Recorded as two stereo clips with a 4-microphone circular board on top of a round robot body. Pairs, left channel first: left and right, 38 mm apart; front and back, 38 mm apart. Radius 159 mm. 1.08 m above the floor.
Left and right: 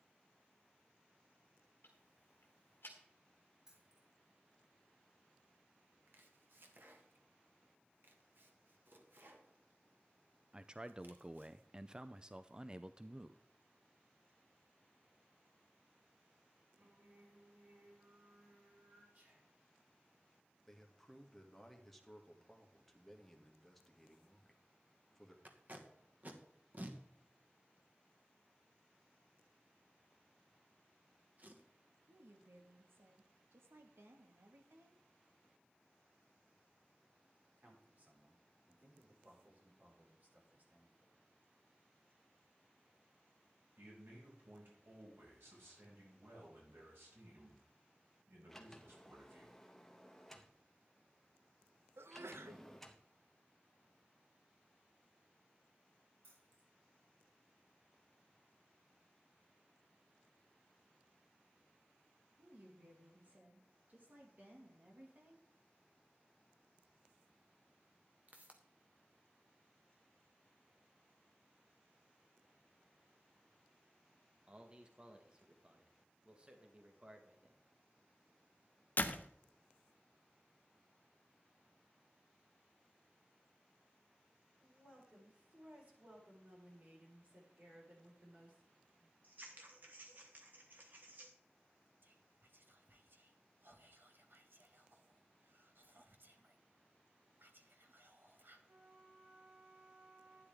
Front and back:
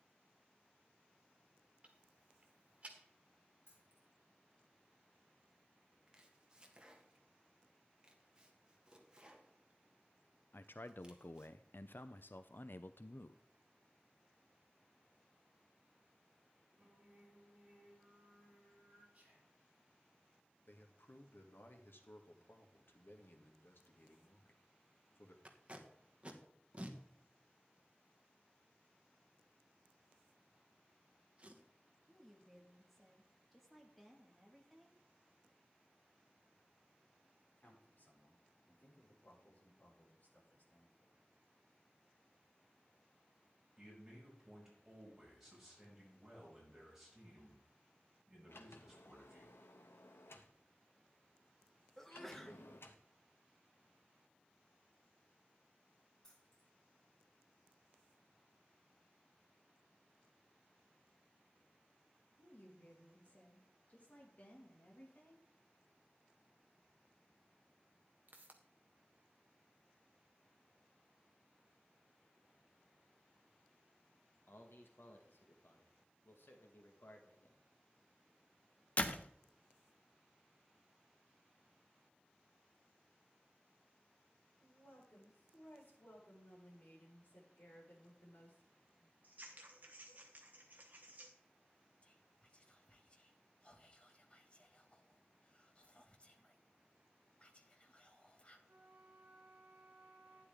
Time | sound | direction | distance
1.8 | ticking | 125° left | 1.2 m
3.7 | keys jangling | 15° right | 6 m
6.1 | chopping | 115° right | 1.7 m
10.5 | a man speaking | 20° right | 0.5 m
16.8 | singing | 110° right | 5.5 m
19.1 | whispering | 120° right | 6 m
20.6 | a man speaking | 10° left | 2 m
25.4 | tape being pulled | 125° right | 1.7 m
32.1 | a woman speaking | 90° right | 1.9 m
37.6 | a man speaking | 40° right | 4.5 m
43.8 | a man speaking | 100° right | 6 m
48.5 | a sliding door | 15° left | 0.7 m
52.0 | a sneeze | 85° right | 0.9 m
56.2 | keys jangling | 75° right | 4.5 m
62.4 | a woman speaking | 45° right | 2 m
68.3 | a pop | 140° right | 0.6 m
74.5 | a man speaking | 20° right | 1.6 m
79.0 | a door slam | 50° left | 0.7 m
84.6 | a woman speaking | 40° right | 4.5 m
89.2 | scissors | 130° right | 1.0 m
92.0 | whispering | 60° right | 2.0 m
98.7 | a flute | 140° right | 2.0 m